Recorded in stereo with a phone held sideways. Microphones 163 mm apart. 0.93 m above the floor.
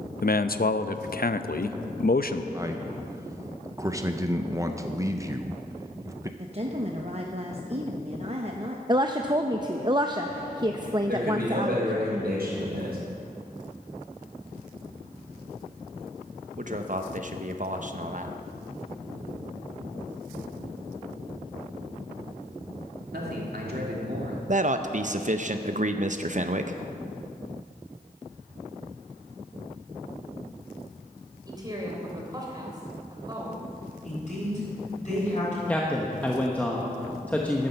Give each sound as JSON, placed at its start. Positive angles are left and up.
{"t": 0.2, "sound": "a man speaking", "side_deg": 65, "distance_m": 0.6}
{"t": 2.5, "sound": "a man speaking", "side_deg": -20, "distance_m": 0.6}
{"t": 6.4, "sound": "a woman speaking", "side_deg": -40, "distance_m": 0.9}
{"t": 8.9, "sound": "a woman speaking", "side_deg": -25, "distance_m": 0.6}
{"t": 11.1, "sound": "a man speaking", "side_deg": -80, "distance_m": 3.5}
{"t": 16.6, "sound": "a man speaking", "side_deg": -50, "distance_m": 0.9}
{"t": 23.1, "sound": "a man speaking", "side_deg": -75, "distance_m": 2.5}
{"t": 24.5, "sound": "a man speaking", "side_deg": -50, "distance_m": 0.6}
{"t": 31.5, "sound": "a woman speaking", "side_deg": -25, "distance_m": 3.0}
{"t": 34.0, "sound": "a man speaking", "side_deg": 45, "distance_m": 5.0}
{"t": 35.7, "sound": "a man speaking", "side_deg": 10, "distance_m": 1.1}